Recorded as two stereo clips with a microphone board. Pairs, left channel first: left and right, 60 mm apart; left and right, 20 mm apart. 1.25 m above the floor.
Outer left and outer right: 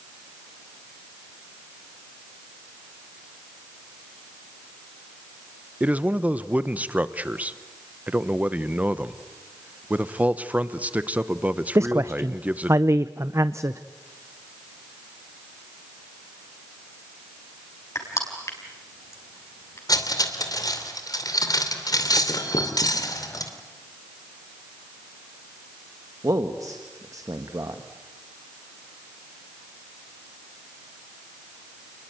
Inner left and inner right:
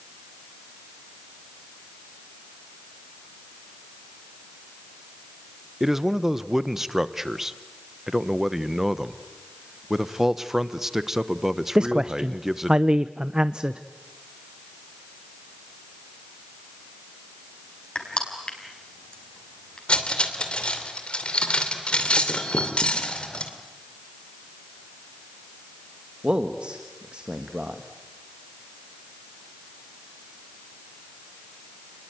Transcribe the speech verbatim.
It is one of those wooden structures, I don't know whether you know them, with a false front that sticks up above its this real question height and gives it... I leave unanswered. Wolves, exclaimed Rod.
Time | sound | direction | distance
5.8 | a man speaking | 25° right (ahead or behind) | 1.0 m
11.8 | a man speaking | 50° right (ahead or behind) | 0.6 m
17.9 | crushing | 50° left (ahead or behind) | 4.5 m
19.9 | cutlery clinking | 75° left (ahead or behind) | 2.5 m
26.2 | a man speaking | 55° right (ahead or behind) | 1.5 m